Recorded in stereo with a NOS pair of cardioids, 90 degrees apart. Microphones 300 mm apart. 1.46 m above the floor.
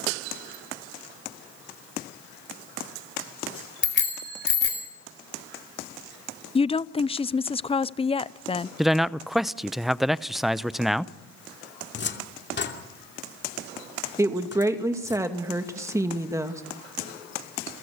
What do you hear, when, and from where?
3.8 s a bicycle bell: 35° left, 4.5 m
6.5 s a woman speaking: 20° left, 0.6 m
8.8 s a man speaking: straight ahead, 0.7 m
11.9 s a cupboard door: 35° left, 2.5 m
14.2 s a woman speaking: 10° right, 2.5 m